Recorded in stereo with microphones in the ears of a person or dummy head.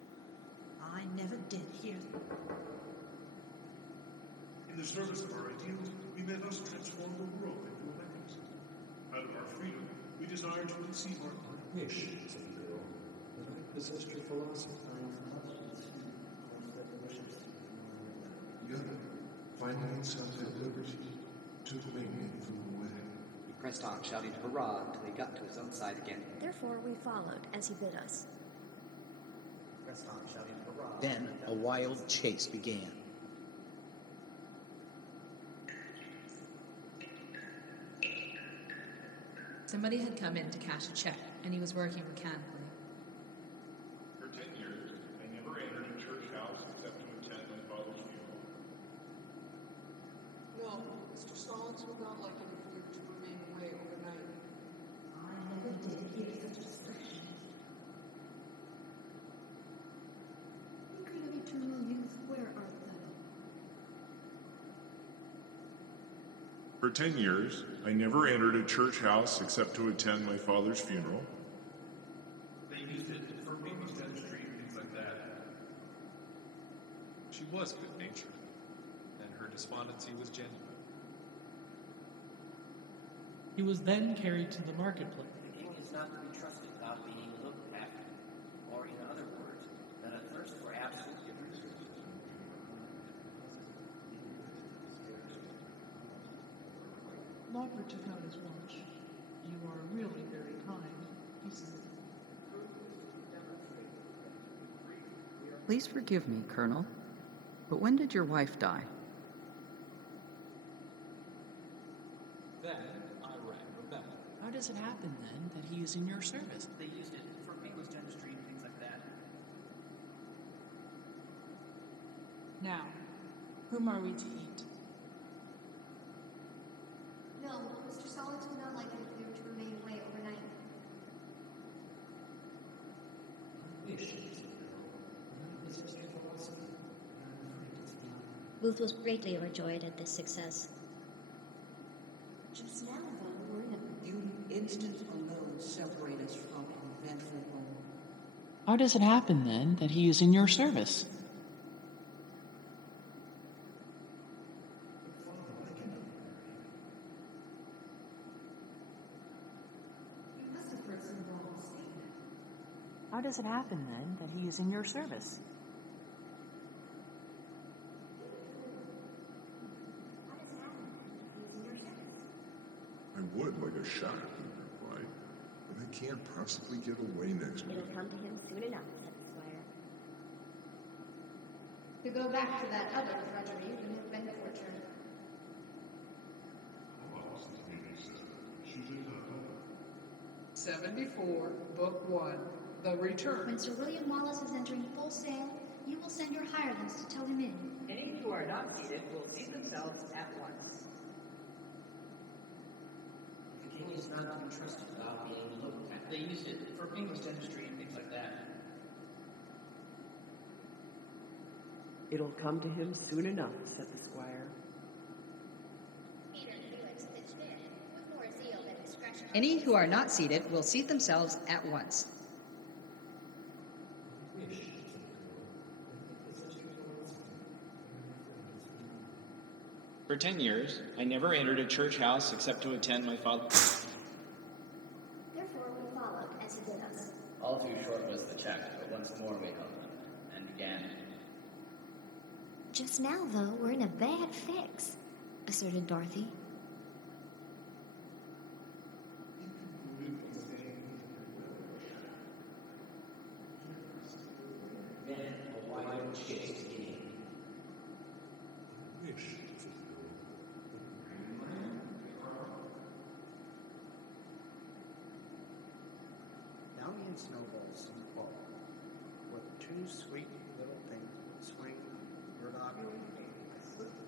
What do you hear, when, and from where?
0.8 s a woman speaking: 70° left (ahead or behind), 0.9 m; by 2.0 s 75° left (ahead or behind), 2 m
2.1 s knocking: 70° left (ahead or behind), 4 m
4.7 s a man speaking: 70° left (ahead or behind), 3.5 m
11.4 s a man speaking: 20° right (ahead or behind), 5.5 m
14.8 s a man speaking: 65° left (ahead or behind), 8 m
18.6 s a man speaking: 75° left (ahead or behind), 7.5 m
23.5 s a man speaking: 5° right (ahead or behind), 3 m
26.4 s a woman speaking: 60° right (ahead or behind), 0.7 m
29.7 s a man speaking: 15° right (ahead or behind), 4.5 m
31.0 s a man speaking: 30° left (ahead or behind), 0.7 m
35.7 s dripping: 60° left (ahead or behind), 6.5 m
39.7 s a woman speaking: 55° right (ahead or behind), 1.2 m
44.2 s a man speaking: 10° left (ahead or behind), 6.5 m
50.5 s a woman speaking: 35° right (ahead or behind), 5 m
55.1 s a woman speaking: 85° left, 5.5 m
60.9 s a woman speaking: 60° left (ahead or behind), 1.9 m
66.8 s a man speaking: 80° right, 0.8 m
72.7 s a man speaking: 65° left (ahead or behind), 8 m
77.3 s a man speaking: 75° left (ahead or behind), 1.4 m
83.6 s a man speaking: 70° right (ahead or behind), 1.0 m
85.3 s a man speaking: 45° left (ahead or behind), 2.5 m
91.2 s a man speaking: 45° left (ahead or behind), 7.5 m
97.5 s a woman speaking: 5° left (ahead or behind), 2.5 m
102.3 s a man speaking: 70° left (ahead or behind), 5 m
105.7 s a man speaking: 60° right (ahead or behind), 0.5 m
112.5 s a man speaking: 35° right (ahead or behind), 2.5 m
114.4 s a woman speaking: 55° right (ahead or behind), 1.1 m
116.8 s a man speaking: 55° right (ahead or behind), 2.5 m
122.6 s a woman speaking: 30° right (ahead or behind), 1.0 m
127.4 s a woman speaking: 5° right (ahead or behind), 9 m
133.6 s a man speaking: 75° left (ahead or behind), 8 m
138.6 s a woman speaking: 35° left (ahead or behind), 0.9 m
142.5 s a woman speaking: 60° right (ahead or behind), 3 m
144.0 s a woman speaking: 65° right (ahead or behind), 3.5 m
148.7 s a woman speaking: 35° left (ahead or behind), 0.5 m
155.0 s a man speaking: 70° left (ahead or behind), 7 m
160.3 s a woman speaking: 70° left (ahead or behind), 9.5 m
163.1 s a woman speaking: 15° left (ahead or behind), 0.6 m
168.1 s a woman speaking: 75° left (ahead or behind), 6.5 m
170.3 s a woman speaking: 15° left (ahead or behind), 5.5 m
173.1 s a man speaking: 70° right (ahead or behind), 1.5 m
177.7 s a woman speaking: 10° left (ahead or behind), 0.9 m
182.0 s a woman speaking: 60° left (ahead or behind), 2.5 m
186.9 s a man speaking: 40° left (ahead or behind), 5 m
190.6 s a woman speaking: 65° left (ahead or behind), 2 m
193.4 s a woman speaking: 55° left (ahead or behind), 2.5 m
197.9 s a woman speaking: 10° left (ahead or behind), 4 m
203.5 s a man speaking: 70° left (ahead or behind), 8.5 m
206.1 s a man speaking: 35° left (ahead or behind), 6.5 m
212.1 s a woman speaking: 15° left (ahead or behind), 0.9 m
216.3 s a woman speaking: 70° right (ahead or behind), 4 m
219.3 s a woman speaking: 65° left (ahead or behind), 0.7 m
224.1 s a man speaking: 55° left (ahead or behind), 6 m
230.1 s a man speaking: 35° right (ahead or behind), 1.3 m
233.5 s a whoosh: 70° right (ahead or behind), 0.7 m
235.3 s a woman speaking: 55° left (ahead or behind), 3.5 m
237.4 s a man speaking: 10° right (ahead or behind), 5 m
242.7 s a woman speaking: 75° left (ahead or behind), 0.8 m
249.4 s a man speaking: 70° left (ahead or behind), 9.5 m
251.1 s a man speaking: 80° left, 9 m
255.1 s a man speaking: 10° left (ahead or behind), 8 m
258.7 s a man speaking: 55° right (ahead or behind), 3 m
261.0 s a man speaking: 80° left, 9 m
266.8 s a man speaking: 75° left (ahead or behind), 1.6 m
272.7 s a man speaking: 60° left (ahead or behind), 3.5 m